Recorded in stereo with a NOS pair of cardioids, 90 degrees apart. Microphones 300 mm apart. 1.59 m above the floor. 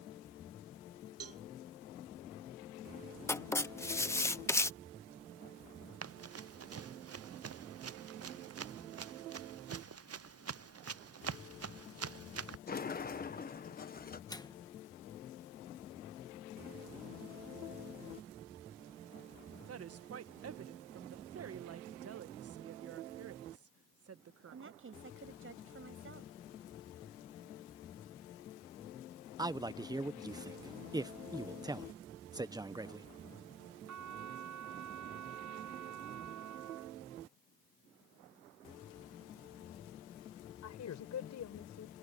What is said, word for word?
That is quite evident from the fairy-like delicacy of your appearance, said the Colonel. In that case, I could have judged for myself. I would like to hear what you think, if you will tell me, said John gravely. I hear a good deal, Mister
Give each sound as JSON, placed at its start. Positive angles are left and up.
{"t": 1.2, "sound": "a cowbell", "azimuth_deg": -50}
{"t": 3.3, "sound": "writing", "azimuth_deg": 10}
{"t": 6.0, "sound": "running footsteps", "azimuth_deg": -50}
{"t": 12.7, "sound": "a sliding door", "azimuth_deg": 30}
{"t": 14.3, "sound": "a microwave", "azimuth_deg": 10}
{"t": 19.7, "sound": "a woman speaking", "azimuth_deg": -45}
{"t": 24.5, "sound": "a woman speaking", "azimuth_deg": -40}
{"t": 29.4, "sound": "a man speaking", "azimuth_deg": -10}
{"t": 33.9, "sound": "a trumpet", "azimuth_deg": -60}
{"t": 40.6, "sound": "a woman speaking", "azimuth_deg": 55}